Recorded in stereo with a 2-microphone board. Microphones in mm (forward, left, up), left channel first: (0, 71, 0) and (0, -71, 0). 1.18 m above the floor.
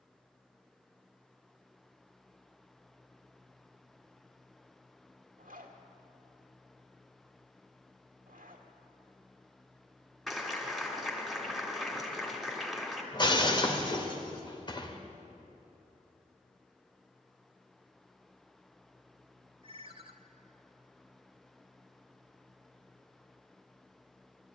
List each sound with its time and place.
5.4 s a zipper: 70° right (ahead or behind), 2.5 m
10.3 s a clap: centre (ahead or behind), 3 m
13.1 s breaking glass: 35° left (ahead or behind), 2 m
19.6 s a ringtone: 45° right (ahead or behind), 1.8 m